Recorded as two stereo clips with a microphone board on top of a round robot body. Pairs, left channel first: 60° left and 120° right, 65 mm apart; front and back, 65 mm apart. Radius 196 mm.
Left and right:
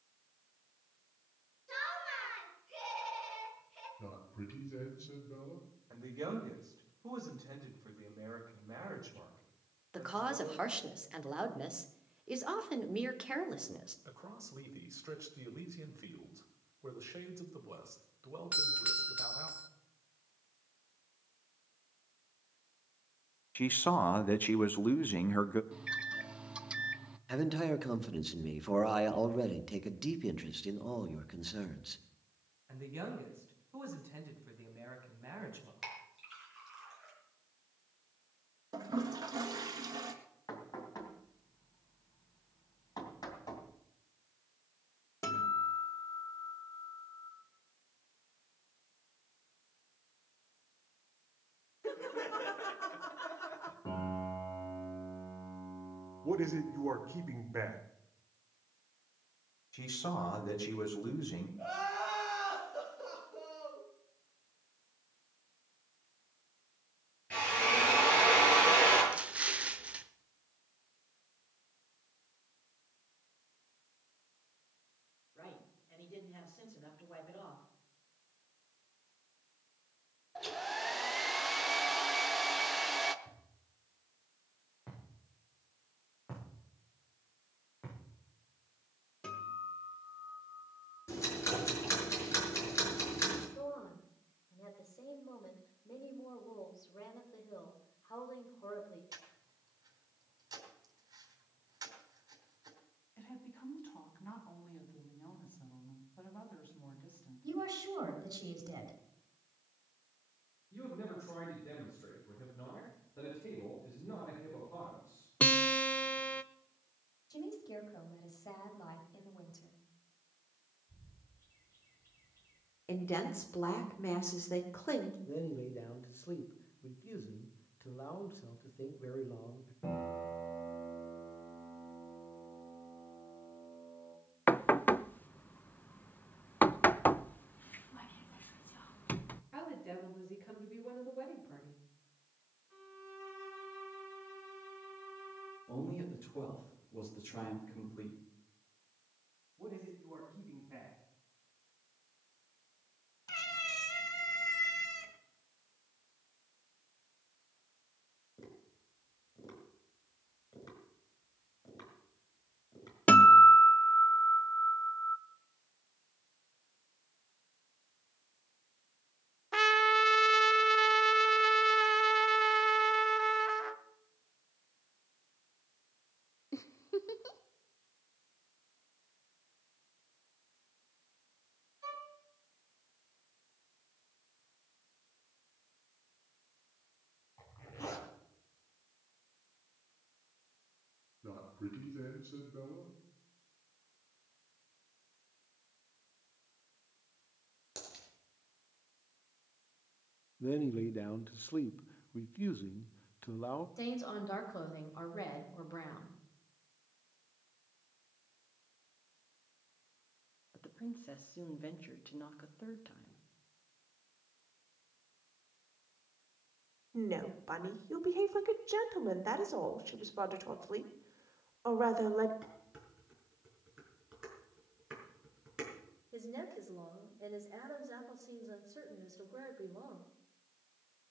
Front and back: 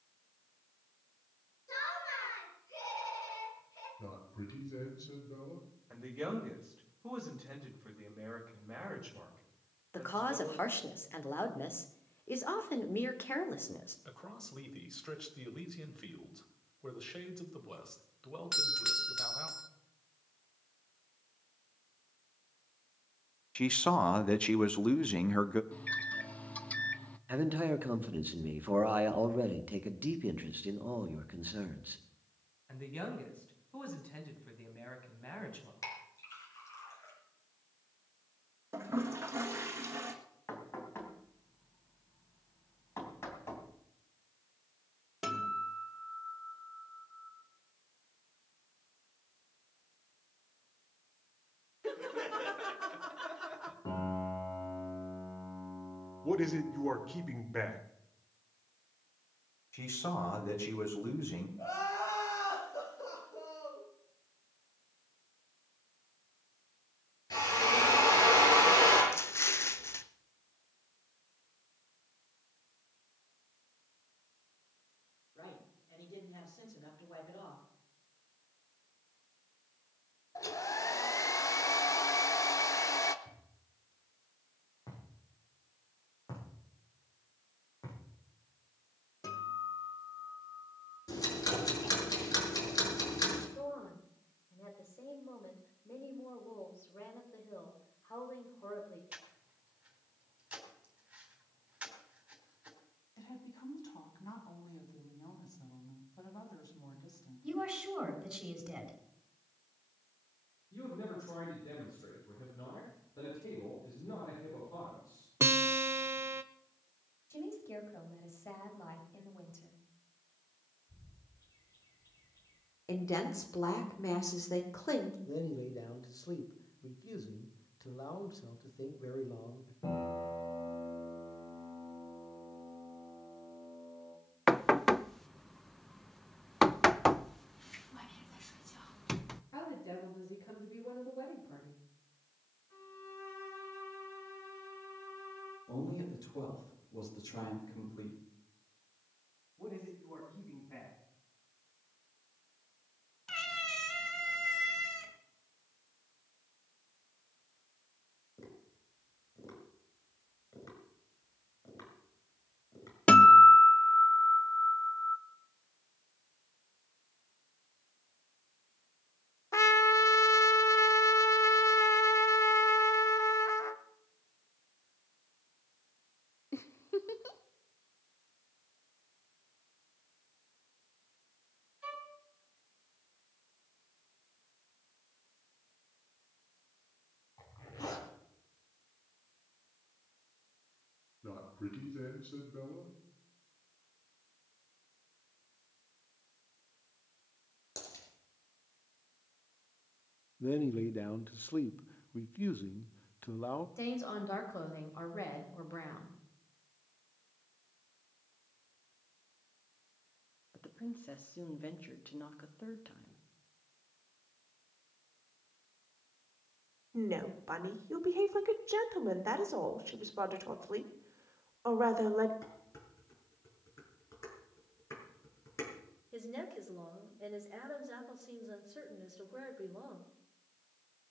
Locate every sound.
1.7 s laughter: 25° right, 7 m
4.0 s a man speaking: 15° left, 7 m
5.9 s a man speaking: 105° right, 3 m
9.9 s a woman speaking: 45° right, 1.9 m
14.1 s a man speaking: 80° right, 3 m
18.5 s a doorbell: 110° right, 1.2 m
23.6 s a man speaking: 55° left, 1.0 m
25.7 s a microwave: 55° right, 0.8 m
27.3 s a man speaking: 160° left, 1.5 m
32.7 s a man speaking: 65° right, 4.5 m
35.8 s a clink: 35° right, 5.5 m
38.7 s a toilet flushing: 130° right, 1.5 m
40.5 s knocking: 45° left, 3 m
45.2 s a guitar: 95° left, 2.5 m
51.8 s laughter: 100° left, 1.6 m
53.9 s a piano: 25° left, 4.5 m
56.2 s a man speaking: 85° right, 2 m
59.7 s a man speaking: 45° left, 2.5 m
61.6 s crying: 30° right, 9.5 m
67.3 s a drill: 5° right, 9 m
69.1 s an explosion: 50° right, 0.6 m
75.3 s a man speaking: 10° left, 8.5 m
80.3 s a hair dryer: 30° right, 0.9 m
83.2 s a thud: 10° right, 9 m
89.2 s a guitar: 15° right, 2.5 m
91.1 s ticking: 15° left, 6 m
93.5 s a woman speaking: 40° left, 3 m
99.1 s breathing: 110° right, 3.5 m
103.2 s a woman speaking: straight ahead, 4.5 m
107.4 s a woman speaking: 100° right, 5 m
110.7 s a man speaking: 15° left, 7 m
115.4 s a guitar: 130° left, 0.8 m
117.3 s a woman speaking: 45° left, 3.5 m
120.9 s a bird: 15° left, 7 m
122.9 s a woman speaking: 20° left, 1.9 m
125.2 s a man speaking: 10° left, 2.0 m
129.8 s a piano: straight ahead, 6 m
134.5 s knocking: 80° left, 0.6 m
139.5 s a woman speaking: 20° right, 8 m
142.7 s a violin: 35° right, 7.5 m
145.7 s a man speaking: 5° left, 9 m
149.6 s a man speaking: 55° right, 5.5 m
153.3 s a cat meowing: 80° left, 3 m
158.4 s tapping: 35° left, 4.5 m
163.1 s a guitar: 40° left, 1.1 m
169.5 s a trumpet: 30° right, 1.0 m
176.5 s a giggle: 35° left, 0.9 m
181.8 s a violin: 105° right, 5 m
187.4 s a zipper: 20° left, 2.5 m
191.2 s a man speaking: 65° right, 5 m
197.8 s a dropped coin: 35° right, 4.5 m
200.4 s a man speaking: 30° left, 0.9 m
203.8 s a woman speaking: 35° left, 3 m
210.5 s a woman speaking: 30° left, 1.6 m
216.9 s a woman speaking: 145° right, 1.9 m
222.4 s dishes clattering: 40° right, 5.5 m
226.1 s a woman speaking: 100° right, 2.5 m